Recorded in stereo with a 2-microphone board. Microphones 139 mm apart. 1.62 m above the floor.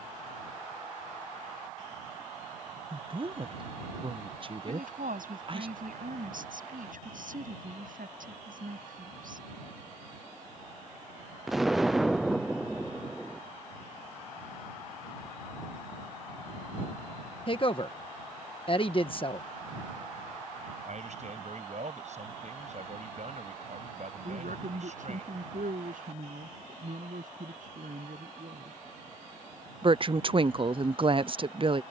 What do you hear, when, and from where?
2.9 s a woman speaking: 40° right (ahead or behind)
4.7 s a woman speaking: 85° right
11.5 s an explosion: centre (ahead or behind)
17.5 s a woman speaking: 40° left (ahead or behind)
20.9 s a man speaking: 60° right (ahead or behind)
24.2 s a man speaking: 80° right
29.8 s a woman speaking: 40° right (ahead or behind)